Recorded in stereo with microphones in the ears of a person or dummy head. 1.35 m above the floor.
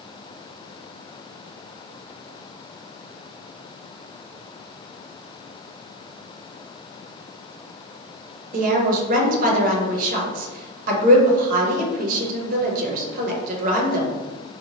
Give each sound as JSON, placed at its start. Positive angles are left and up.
{"t": 8.5, "sound": "a woman speaking", "side_deg": -50, "distance_m": 1.0}